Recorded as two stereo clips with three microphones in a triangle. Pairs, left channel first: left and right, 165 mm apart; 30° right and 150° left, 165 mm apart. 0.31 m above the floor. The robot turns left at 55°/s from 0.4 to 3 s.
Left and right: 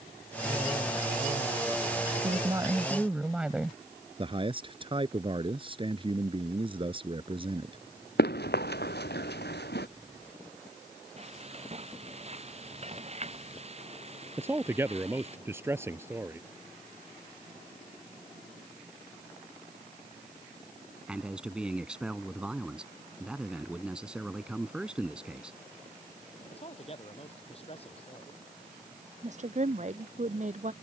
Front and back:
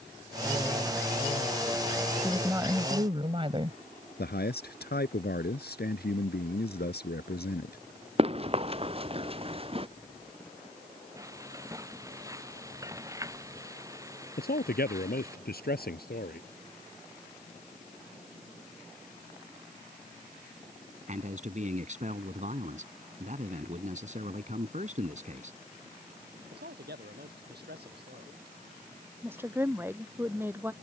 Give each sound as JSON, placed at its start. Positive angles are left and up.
{"t": 2.2, "sound": "a woman speaking", "azimuth_deg": -130}
{"t": 4.2, "sound": "a man speaking", "azimuth_deg": -30}
{"t": 8.2, "sound": "running footsteps", "azimuth_deg": 95}
{"t": 11.2, "sound": "frying", "azimuth_deg": -140}
{"t": 14.4, "sound": "a man speaking", "azimuth_deg": -15}
{"t": 21.1, "sound": "a man speaking", "azimuth_deg": -175}
{"t": 26.5, "sound": "a man speaking", "azimuth_deg": 145}
{"t": 29.2, "sound": "a woman speaking", "azimuth_deg": -135}